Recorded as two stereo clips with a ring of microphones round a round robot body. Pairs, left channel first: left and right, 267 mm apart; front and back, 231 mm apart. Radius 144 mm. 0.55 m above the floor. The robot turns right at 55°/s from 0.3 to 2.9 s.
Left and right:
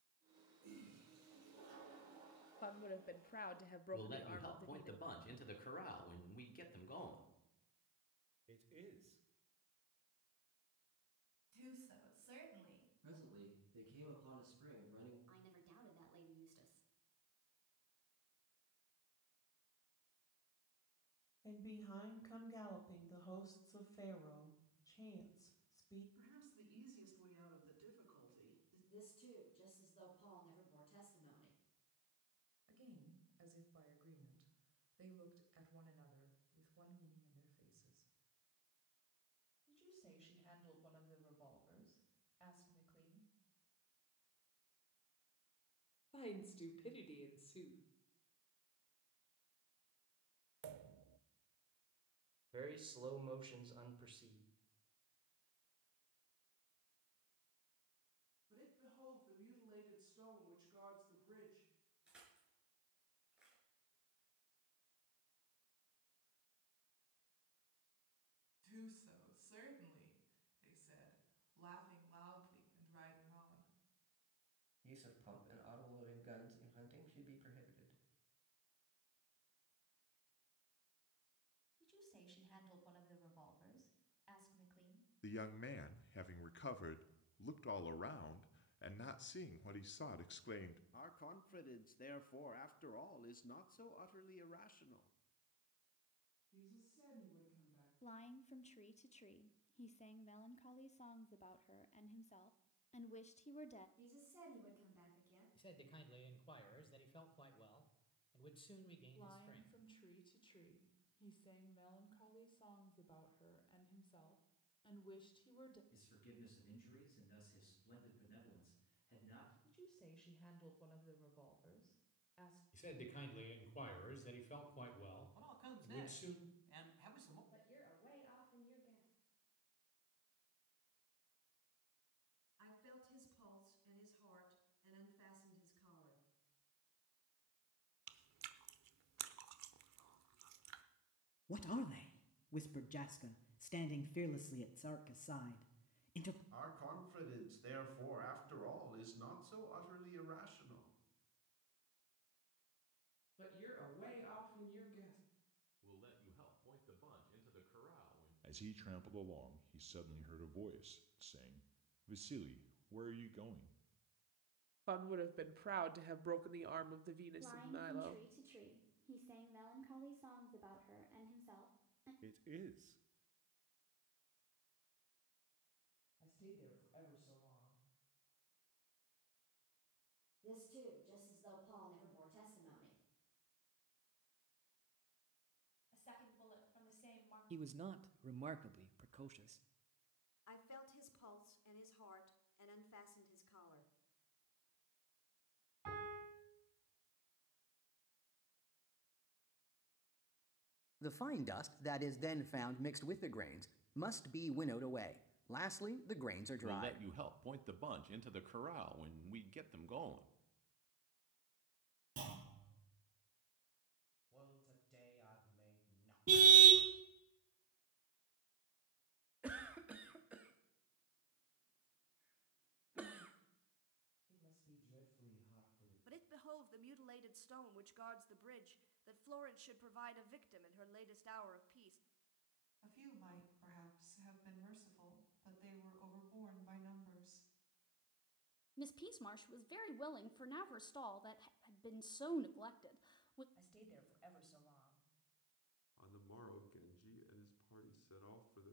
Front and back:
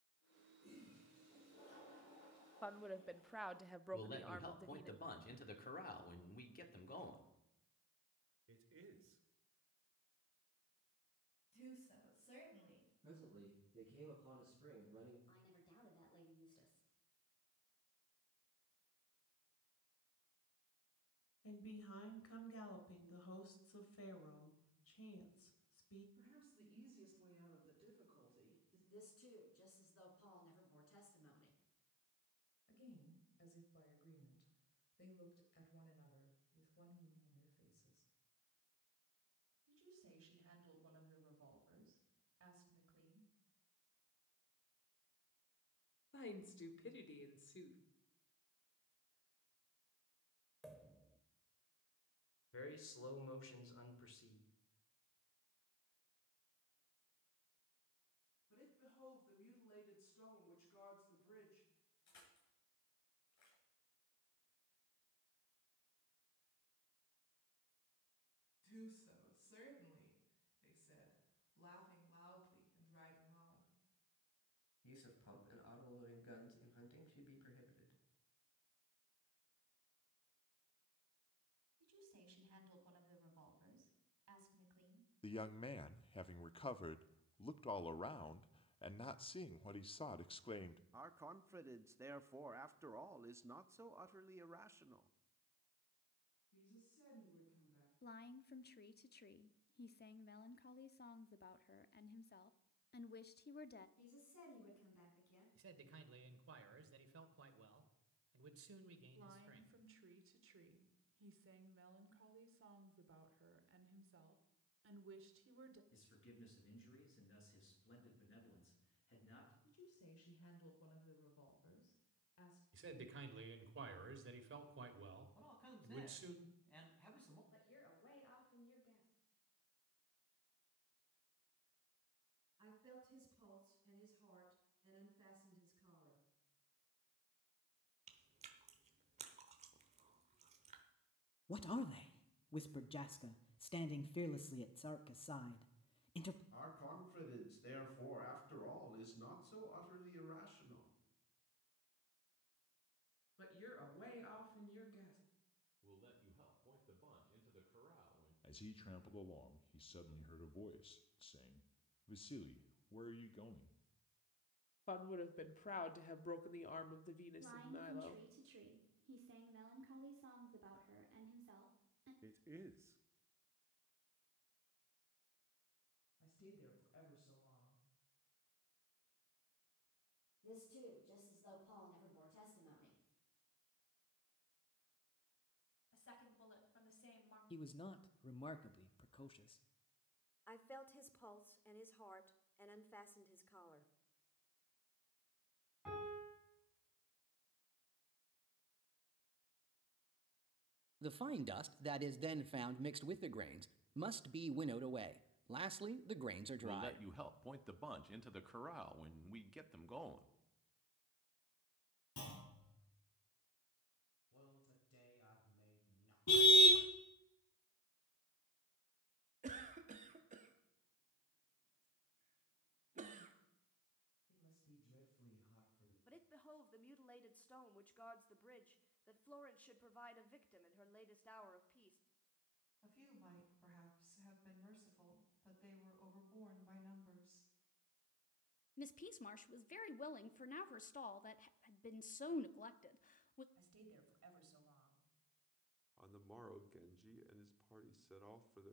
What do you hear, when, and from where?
0.6 s a toilet flushing: 115° right, 7.5 m; by 3.6 s 10° left, 7.5 m
2.6 s a woman speaking: 75° left, 0.8 m; by 4.9 s 90° left, 0.8 m
3.9 s a man speaking: 40° left, 2 m
8.5 s a man speaking: 155° right, 2 m
11.5 s a woman speaking: 65° right, 4 m
13.0 s a man speaking: 110° right, 6 m
15.3 s a woman speaking: 70° right, 3 m
21.4 s a woman speaking: 15° left, 3 m
26.1 s a woman speaking: 110° right, 6.5 m
28.9 s a woman speaking: 20° left, 6 m
32.7 s a woman speaking: 50° right, 3.5 m
39.7 s a woman speaking: straight behind, 3.5 m
46.1 s a woman speaking: 25° left, 2 m
50.6 s a pop: 90° right, 0.6 m
52.5 s a man speaking: 20° right, 2.5 m
58.5 s a woman speaking: 15° right, 7.5 m
62.1 s crushing: 5° right, 8 m
68.6 s a woman speaking: 50° right, 5.5 m
74.8 s a man speaking: 25° right, 3.5 m
81.8 s a woman speaking: straight behind, 3.5 m
85.2 s a man speaking: 60° left, 0.8 m
90.9 s a man speaking: 110° left, 0.8 m
96.5 s a woman speaking: 10° left, 6.5 m
98.0 s a woman speaking: 30° left, 0.9 m
104.0 s a woman speaking: 10° right, 6 m
105.5 s a man speaking: 160° left, 2 m
109.2 s a woman speaking: 160° left, 2 m
115.9 s a man speaking: 30° left, 9 m
119.6 s a woman speaking: 5° left, 1.9 m
122.7 s a man speaking: 150° left, 2.5 m
125.3 s a man speaking: 85° right, 4 m
127.5 s a woman speaking: 30° left, 3.5 m
132.6 s a woman speaking: 105° right, 7.5 m
138.1 s chewing: 115° right, 1.0 m
141.5 s a man speaking: 50° left, 0.8 m
146.5 s a man speaking: 50° right, 3.5 m
153.4 s a woman speaking: 25° left, 6.5 m
155.8 s a man speaking: 120° right, 2.0 m
158.4 s a man speaking: 45° right, 0.7 m
164.9 s a woman speaking: 50° right, 0.9 m
167.4 s a woman speaking: 170° right, 1.7 m
172.2 s a man speaking: 115° right, 0.6 m
176.2 s a woman speaking: 20° left, 3.5 m
180.4 s a woman speaking: 5° right, 9 m
185.9 s a woman speaking: 25° left, 4.5 m
187.5 s a man speaking: 45° right, 0.7 m
190.5 s a woman speaking: 80° left, 1.5 m
195.8 s a piano: 95° right, 6 m
201.0 s a man speaking: 155° left, 0.6 m
206.6 s a man speaking: 95° right, 0.8 m
212.2 s a clunk: 30° right, 5 m
214.3 s a man speaking: straight ahead, 3 m
216.3 s a car horn: 30° right, 2.5 m
219.4 s a cough: 170° right, 1.2 m
224.3 s a man speaking: 25° left, 3.5 m
226.1 s a woman speaking: 85° right, 1.0 m
232.8 s a woman speaking: 85° right, 5 m
238.8 s a woman speaking: 25° left, 0.8 m
243.6 s a woman speaking: straight behind, 3.5 m
246.0 s a man speaking: 90° left, 1.5 m